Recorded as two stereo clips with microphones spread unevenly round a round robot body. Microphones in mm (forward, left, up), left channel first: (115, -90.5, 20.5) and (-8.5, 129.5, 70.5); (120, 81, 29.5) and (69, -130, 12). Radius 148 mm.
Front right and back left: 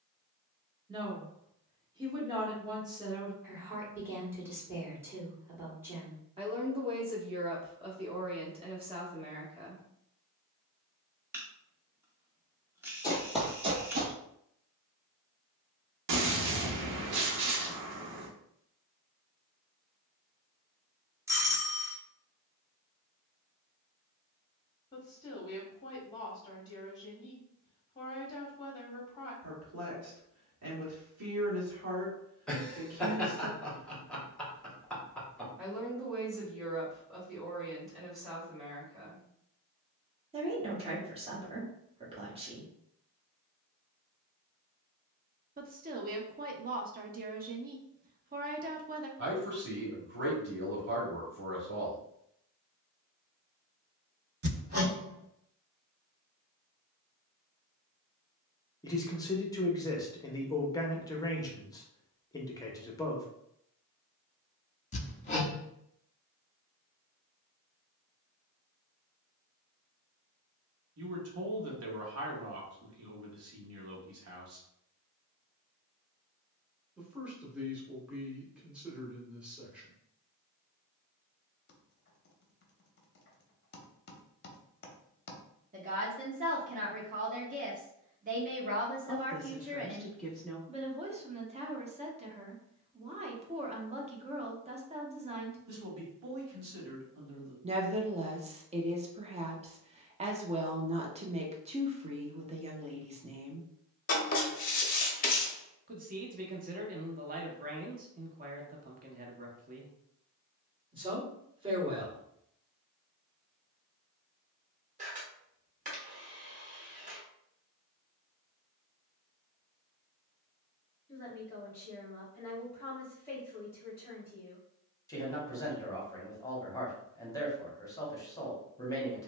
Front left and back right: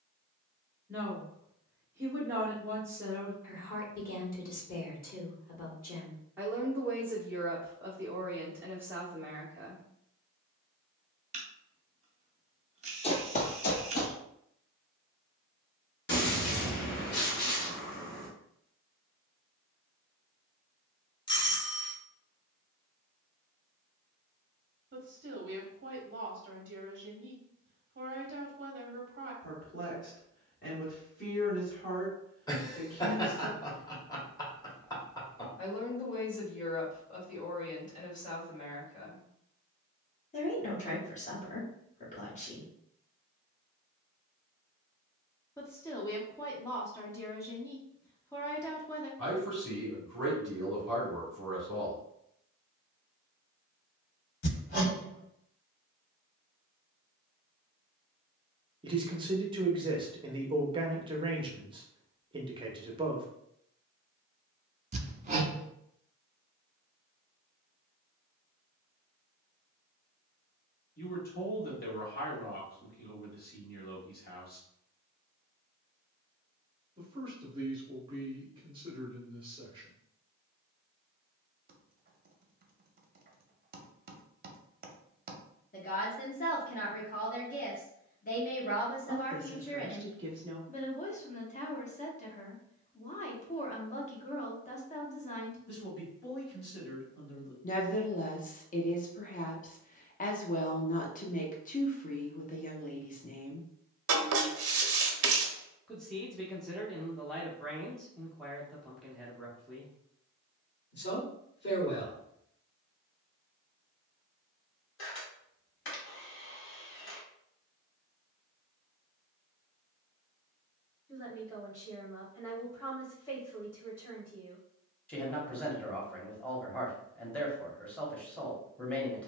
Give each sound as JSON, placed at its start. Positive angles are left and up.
{"t": 0.9, "sound": "a woman speaking", "azimuth_deg": -160, "distance_m": 1.0}
{"t": 3.4, "sound": "a woman speaking", "azimuth_deg": 30, "distance_m": 1.9}
{"t": 6.4, "sound": "a woman speaking", "azimuth_deg": -170, "distance_m": 0.8}
{"t": 11.3, "sound": "a camera shutter", "azimuth_deg": -150, "distance_m": 0.6}
{"t": 13.0, "sound": "running footsteps", "azimuth_deg": 20, "distance_m": 0.9}
{"t": 16.1, "sound": "a gunshot", "azimuth_deg": 130, "distance_m": 0.8}
{"t": 21.3, "sound": "a doorbell", "azimuth_deg": 30, "distance_m": 1.1}
{"t": 24.9, "sound": "a woman speaking", "azimuth_deg": -115, "distance_m": 0.9}
{"t": 29.4, "sound": "a woman speaking", "azimuth_deg": 130, "distance_m": 1.4}
{"t": 32.5, "sound": "laughter", "azimuth_deg": 10, "distance_m": 1.2}
{"t": 35.6, "sound": "a woman speaking", "azimuth_deg": 25, "distance_m": 1.9}
{"t": 40.3, "sound": "a woman speaking", "azimuth_deg": 50, "distance_m": 1.3}
{"t": 45.6, "sound": "a woman speaking", "azimuth_deg": 145, "distance_m": 0.6}
{"t": 49.2, "sound": "a man speaking", "azimuth_deg": 155, "distance_m": 1.7}
{"t": 54.4, "sound": "hammering", "azimuth_deg": 70, "distance_m": 1.6}
{"t": 58.8, "sound": "a man speaking", "azimuth_deg": -85, "distance_m": 0.7}
{"t": 64.9, "sound": "hammering", "azimuth_deg": -80, "distance_m": 1.0}
{"t": 71.0, "sound": "a man speaking", "azimuth_deg": 115, "distance_m": 1.0}
{"t": 77.0, "sound": "a man speaking", "azimuth_deg": -140, "distance_m": 1.0}
{"t": 81.7, "sound": "typing on a keyboard", "azimuth_deg": -75, "distance_m": 0.7}
{"t": 85.7, "sound": "a woman speaking", "azimuth_deg": 65, "distance_m": 0.8}
{"t": 89.1, "sound": "a woman speaking", "azimuth_deg": -125, "distance_m": 0.7}
{"t": 90.7, "sound": "a woman speaking", "azimuth_deg": 60, "distance_m": 0.8}
{"t": 95.7, "sound": "a man speaking", "azimuth_deg": 120, "distance_m": 1.2}
{"t": 97.6, "sound": "a woman speaking", "azimuth_deg": 55, "distance_m": 0.7}
{"t": 104.1, "sound": "writing", "azimuth_deg": -115, "distance_m": 0.7}
{"t": 105.9, "sound": "a man speaking", "azimuth_deg": 170, "distance_m": 0.7}
{"t": 110.9, "sound": "a man speaking", "azimuth_deg": 45, "distance_m": 1.8}
{"t": 115.0, "sound": "a camera shutter", "azimuth_deg": 55, "distance_m": 1.4}
{"t": 121.1, "sound": "a woman speaking", "azimuth_deg": 5, "distance_m": 1.6}
{"t": 125.1, "sound": "a man speaking", "azimuth_deg": -10, "distance_m": 1.2}